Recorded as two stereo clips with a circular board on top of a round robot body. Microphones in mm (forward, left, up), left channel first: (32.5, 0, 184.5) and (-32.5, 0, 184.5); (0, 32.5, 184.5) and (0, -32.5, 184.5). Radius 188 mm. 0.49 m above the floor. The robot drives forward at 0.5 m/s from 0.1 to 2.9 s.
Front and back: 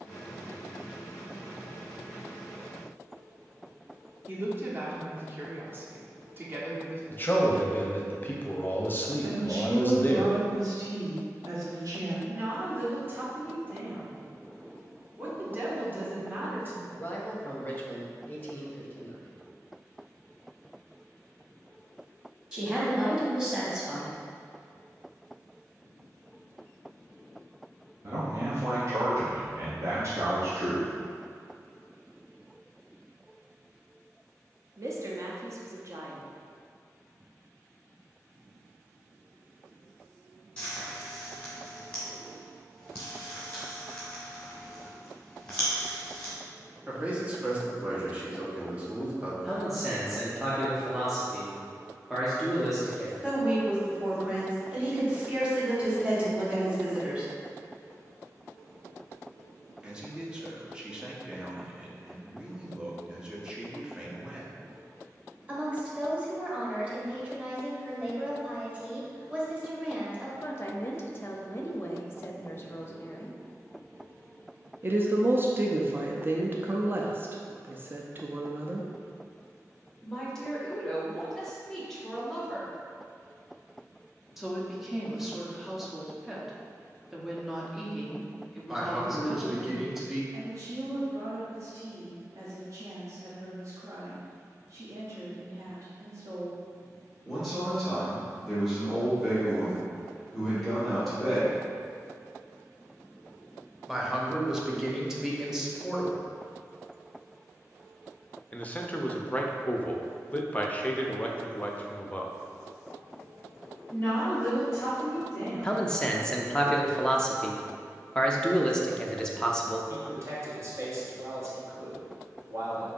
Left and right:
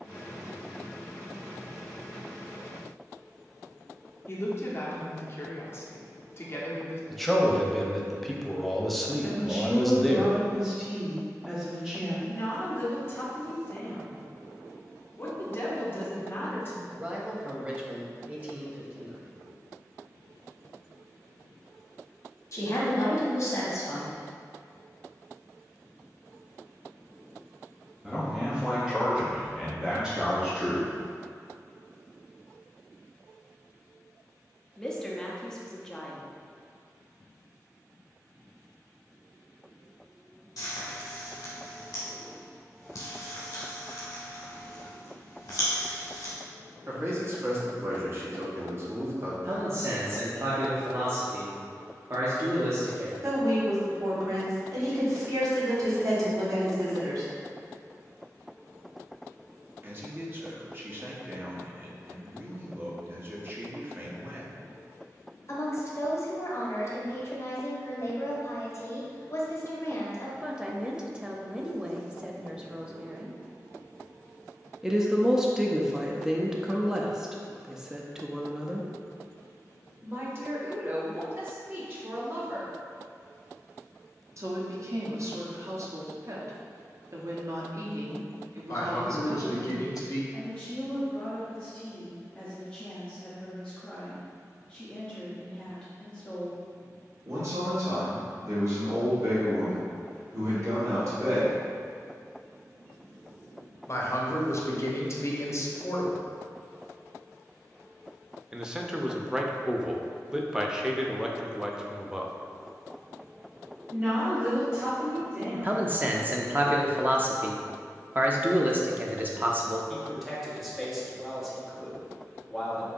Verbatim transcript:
He looked around with curiosity, together with his The trouble had been that the people were all asleep And the while I was chief there. nodded his teeth as if chant. Not a little toughening down. What the devil does it matter to me? Arrival from Richmond, eighteen fifty-nine. She had a light and was satisfied. I don't half like charging you, and that's God's truth. Mister Matthews was a giant. Her face expressed the pleasure she took in the smooth cut. Common sense and popular philosophy are as dualistic as So weak was the poor prince that he could scarcely lift his head to look at his visitors. As he did so, she sank down in it and really looked as if she would faint away. Amongst those who were honored in patronizing her labor of piety was this Durand of... Front, I meant to tell you anyway, said Nurse Rosemary. It is the most dignified thing to come last, they said to one another. My dear Udo, what a speech for a lover! So it became a sort of household pet, and when not eating, it was I thought we were just beginning to be... And the Chamberlain brought up his tea, as if chance had heard his cry. She entered in hat and stole. Once on a time, there was an old beggar woman who had gone out to beg. My hunger was beginning to be insupportable. In the center was a bright oval, lit by shaded electric lights from above. Not a little toughening down. Common sense and popular philosophy are as dualistic as it is possible. He protected his face as well as he could, while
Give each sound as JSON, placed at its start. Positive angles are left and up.
{"t": 4.3, "sound": "a woman speaking", "azimuth_deg": 130, "distance_m": 1.2}
{"t": 7.1, "sound": "a man speaking", "azimuth_deg": 5, "distance_m": 0.9}
{"t": 9.2, "sound": "a woman speaking", "azimuth_deg": -170, "distance_m": 1.7}
{"t": 12.3, "sound": "a woman speaking", "azimuth_deg": 135, "distance_m": 1.6}
{"t": 16.9, "sound": "a man speaking", "azimuth_deg": -40, "distance_m": 1.3}
{"t": 22.5, "sound": "a woman speaking", "azimuth_deg": 110, "distance_m": 1.8}
{"t": 28.0, "sound": "a man speaking", "azimuth_deg": -170, "distance_m": 1.2}
{"t": 34.8, "sound": "a woman speaking", "azimuth_deg": 170, "distance_m": 1.0}
{"t": 40.6, "sound": "frying", "azimuth_deg": 75, "distance_m": 0.5}
{"t": 46.9, "sound": "a man speaking", "azimuth_deg": -115, "distance_m": 1.5}
{"t": 49.4, "sound": "a man speaking", "azimuth_deg": -95, "distance_m": 1.1}
{"t": 53.2, "sound": "a woman speaking", "azimuth_deg": -110, "distance_m": 1.7}
{"t": 59.8, "sound": "a man speaking", "azimuth_deg": -110, "distance_m": 1.2}
{"t": 65.5, "sound": "a woman speaking", "azimuth_deg": 115, "distance_m": 1.5}
{"t": 70.4, "sound": "a woman speaking", "azimuth_deg": -25, "distance_m": 0.9}
{"t": 74.8, "sound": "a woman speaking", "azimuth_deg": -165, "distance_m": 0.7}
{"t": 80.0, "sound": "a woman speaking", "azimuth_deg": -75, "distance_m": 1.5}
{"t": 84.4, "sound": "a woman speaking", "azimuth_deg": -95, "distance_m": 1.1}
{"t": 88.7, "sound": "a man speaking", "azimuth_deg": 100, "distance_m": 1.8}
{"t": 90.3, "sound": "a woman speaking", "azimuth_deg": 160, "distance_m": 1.2}
{"t": 97.2, "sound": "a man speaking", "azimuth_deg": -85, "distance_m": 1.8}
{"t": 103.9, "sound": "a man speaking", "azimuth_deg": 100, "distance_m": 1.1}
{"t": 108.5, "sound": "a man speaking", "azimuth_deg": -25, "distance_m": 0.8}
{"t": 113.9, "sound": "a woman speaking", "azimuth_deg": -55, "distance_m": 1.5}
{"t": 115.6, "sound": "a man speaking", "azimuth_deg": -65, "distance_m": 0.7}
{"t": 119.9, "sound": "a man speaking", "azimuth_deg": 180, "distance_m": 1.6}